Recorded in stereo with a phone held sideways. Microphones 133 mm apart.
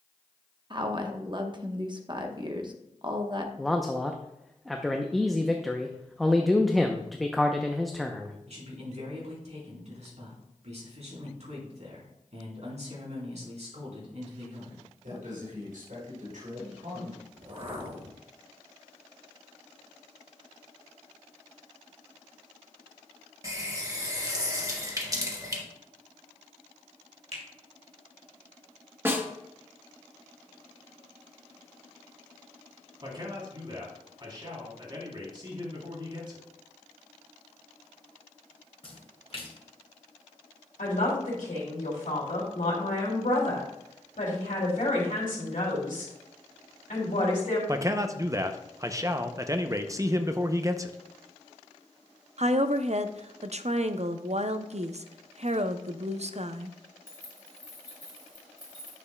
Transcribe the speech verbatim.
How I loved him these five years, all that. Launcelot, after an easy victory, only doomed him to be carded in his turn. You should be invariably taken to the spot, be sufficiently twigged there, and unceremoniously scolded into the yard. That as if he expected to tread upon him. I cannot do that. I shall, at any rate, see him before he gets it. I loved the king, your father, like my own brother, but he had a very handsome nose. And what is there? I cannot do that. I shall, at any rate, see him before he gets it. High overhead, a triangle of wild geese harrowed the blue sky.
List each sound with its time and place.
0.7 s a woman speaking: 35° right (ahead or behind), 1.0 m
3.6 s a man speaking: centre (ahead or behind), 0.6 m
8.5 s a man speaking: 60° right (ahead or behind), 3.5 m
15.0 s a man speaking: 85° right, 4.5 m
17.3 s a whoosh: 45° right (ahead or behind), 1.5 m
23.4 s a running tap: 25° right (ahead or behind), 1.2 m
27.3 s a finger snap: 55° right (ahead or behind), 2 m
29.1 s a snare drum: 20° right (ahead or behind), 1.5 m
33.0 s a man speaking: 35° right (ahead or behind), 3 m
38.8 s a splash: 45° left (ahead or behind), 1.5 m
40.8 s a man speaking: 75° left (ahead or behind), 2.5 m
47.7 s a man speaking: 25° right (ahead or behind), 0.5 m
52.4 s a woman speaking: 55° right (ahead or behind), 0.5 m
57.1 s keys jangling: 80° right, 3 m